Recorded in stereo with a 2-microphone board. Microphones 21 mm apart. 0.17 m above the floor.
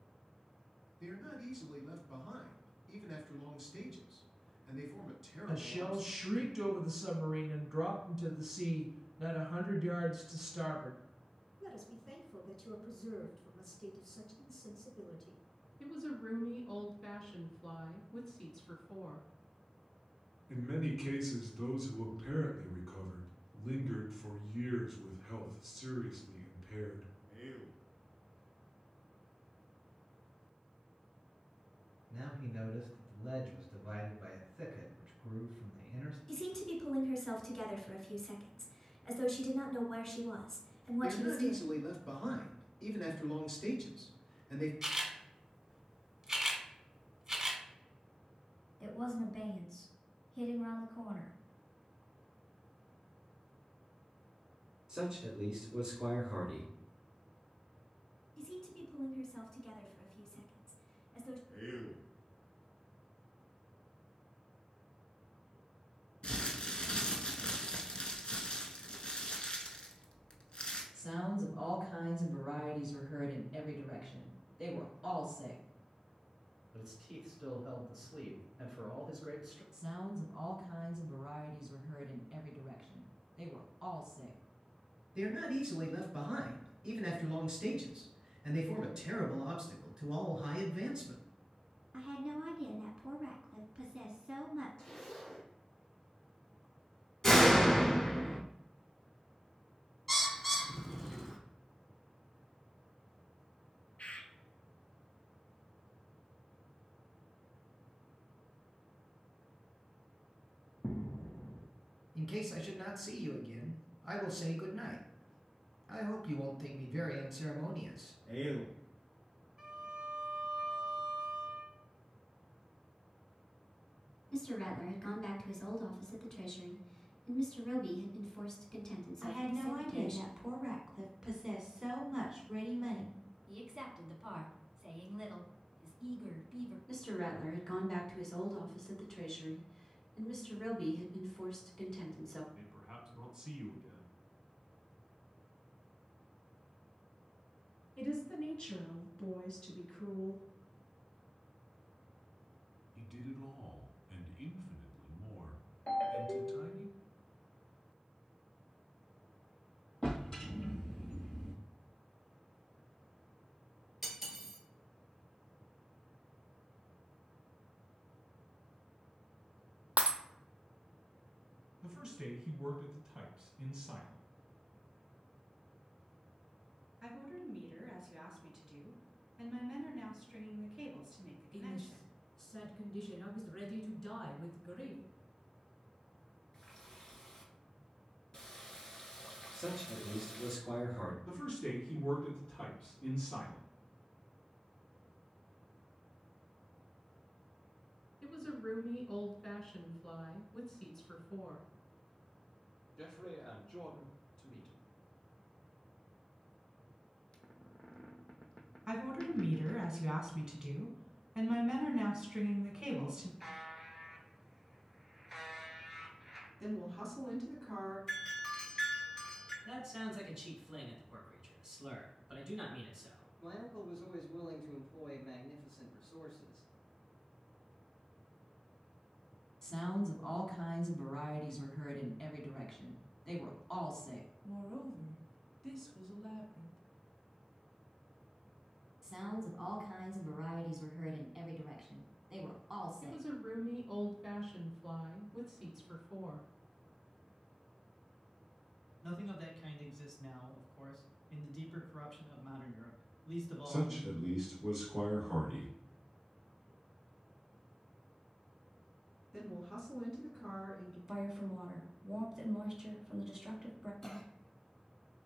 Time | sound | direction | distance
1.0 | a man speaking | centre (ahead or behind) | 1.5 m
5.5 | a woman speaking | 15° right (ahead or behind) | 1.1 m
11.6 | a woman speaking | 15° left (ahead or behind) | 1.7 m
15.8 | a woman speaking | 30° left (ahead or behind) | 1.5 m
20.5 | a man speaking | centre (ahead or behind) | 1.7 m
27.3 | a man speaking | centre (ahead or behind) | 1.2 m
32.1 | a man speaking | 25° right (ahead or behind) | 1.8 m
36.3 | a woman speaking | 20° left (ahead or behind) | 1.4 m
41.0 | a man speaking | 25° left (ahead or behind) | 1.5 m
44.8 | a camera shutter | 20° right (ahead or behind) | 0.8 m
48.8 | a woman speaking | 25° left (ahead or behind) | 1.1 m
54.9 | a man speaking | 20° right (ahead or behind) | 1.6 m
58.4 | a woman speaking | 30° left (ahead or behind) | 1.3 m
61.5 | a man speaking | 35° left (ahead or behind) | 1.8 m
66.2 | crumpling | 60° left (ahead or behind) | 0.7 m
70.9 | a woman speaking | 5° right (ahead or behind) | 2 m
76.7 | a man speaking | 5° right (ahead or behind) | 2.0 m
79.7 | a woman speaking | 25° right (ahead or behind) | 1.3 m
85.2 | a man speaking | 25° right (ahead or behind) | 1.9 m
91.9 | a woman speaking | 45° right (ahead or behind) | 1.4 m
94.8 | a zipper | 35° left (ahead or behind) | 1.7 m
97.2 | a door slam | 20° left (ahead or behind) | 1.2 m
100.1 | a bird | 5° left (ahead or behind) | 0.8 m
104.0 | a bird | 75° left (ahead or behind) | 0.5 m
110.8 | footsteps | 65° left (ahead or behind) | 0.8 m
112.2 | a man speaking | centre (ahead or behind) | 1.2 m
118.3 | a man speaking | 25° left (ahead or behind) | 1.6 m
119.6 | a violin | 35° right (ahead or behind) | 1.5 m
124.3 | a woman speaking | 35° left (ahead or behind) | 1.5 m
129.2 | a woman speaking | 25° right (ahead or behind) | 1.1 m
133.5 | a woman speaking | 10° right (ahead or behind) | 1.2 m
136.9 | a woman speaking | 25° left (ahead or behind) | 1.7 m
142.5 | a man speaking | 20° right (ahead or behind) | 1.1 m
148.0 | a woman speaking | 55° left (ahead or behind) | 2.0 m
152.9 | a man speaking | centre (ahead or behind) | 1.3 m
155.9 | a ringtone | 65° left (ahead or behind) | 1.3 m
160.0 | a drawer | 40° left (ahead or behind) | 2.5 m
164.0 | cutlery clinking | centre (ahead or behind) | 1.9 m
170.0 | breaking glass | 85° right | 0.6 m
171.8 | a man speaking | 30° right (ahead or behind) | 1.1 m
177.0 | a woman speaking | 5° right (ahead or behind) | 2 m
181.5 | a woman speaking | 15° left (ahead or behind) | 1.8 m
186.5 | a running tap | 35° left (ahead or behind) | 1.4 m
189.6 | a man speaking | 10° left (ahead or behind) | 2.5 m
191.2 | a man speaking | 40° left (ahead or behind) | 1.9 m
198.2 | a woman speaking | 15° left (ahead or behind) | 1.4 m
203.0 | a man speaking | 30° left (ahead or behind) | 1.8 m
207.3 | a squeak | 45° left (ahead or behind) | 0.8 m
208.9 | a woman speaking | 30° right (ahead or behind) | 1.1 m
213.4 | a buzzer | centre (ahead or behind) | 0.9 m
216.6 | a woman speaking | 5° left (ahead or behind) | 1.6 m
218.1 | a doorbell | 25° left (ahead or behind) | 1.6 m
219.7 | a man speaking | 20° right (ahead or behind) | 1.7 m
223.4 | a man speaking | 45° left (ahead or behind) | 2 m
229.6 | a woman speaking | 25° left (ahead or behind) | 1.2 m
234.4 | a woman speaking | 10° left (ahead or behind) | 1.3 m
239.0 | a woman speaking | 20° right (ahead or behind) | 1.0 m
243.0 | a woman speaking | 5° left (ahead or behind) | 1.2 m
249.0 | a man speaking | 20° left (ahead or behind) | 1.0 m
253.7 | a man speaking | 5° left (ahead or behind) | 1.4 m
259.3 | a woman speaking | 20° left (ahead or behind) | 1.9 m
261.1 | a woman speaking | 15° right (ahead or behind) | 1.2 m
264.0 | a cough | 20° left (ahead or behind) | 1.6 m